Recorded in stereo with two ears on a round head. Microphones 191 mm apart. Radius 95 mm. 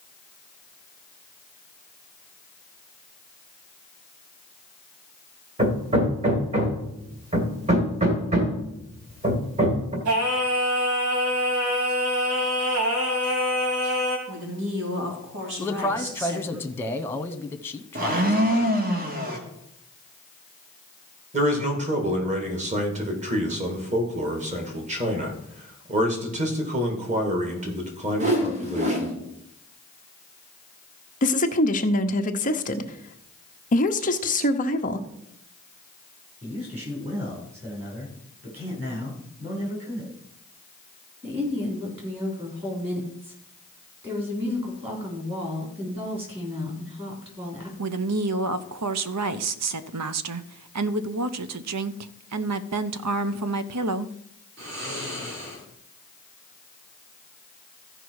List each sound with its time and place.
5.6 s hammering: 35° right (ahead or behind), 2.5 m
10.1 s singing: 80° right, 3 m
14.3 s a woman speaking: 60° right (ahead or behind), 3 m
15.6 s a man speaking: 10° left (ahead or behind), 0.9 m
17.9 s a blender: 45° right (ahead or behind), 1.3 m
21.3 s a man speaking: 35° right (ahead or behind), 2.5 m
28.2 s a whoosh: 35° right (ahead or behind), 2 m
31.2 s a woman speaking: 40° left (ahead or behind), 0.7 m
36.4 s a man speaking: 30° right (ahead or behind), 5 m
41.2 s a woman speaking: 30° right (ahead or behind), 4 m
47.8 s a woman speaking: 85° right, 0.7 m
54.6 s snoring: 60° right (ahead or behind), 5.5 m